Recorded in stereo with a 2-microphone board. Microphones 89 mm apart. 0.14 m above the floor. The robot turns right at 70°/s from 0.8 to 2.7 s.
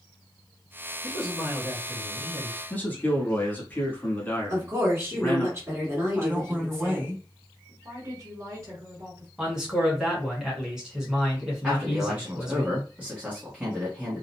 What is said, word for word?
It was a mild afternoon, and Missus Gilroy has appeared from the diary. Of course, you know much better than I do. I don't run away. Why did you lie to her about the... On the score of that one, at least, his mind, if not easy, was over. The successful candidate handed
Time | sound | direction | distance
1.0 | a man speaking | 160° left | 1.9 m
2.7 | a man speaking | 20° left (ahead or behind) | 1.0 m
4.5 | a woman speaking | 30° right (ahead or behind) | 1.7 m
6.2 | a woman speaking | 20° right (ahead or behind) | 1.1 m
7.7 | a woman speaking | 35° right (ahead or behind) | 1.7 m
9.4 | a man speaking | 5° right (ahead or behind) | 1.3 m
11.6 | a man speaking | 15° right (ahead or behind) | 1.1 m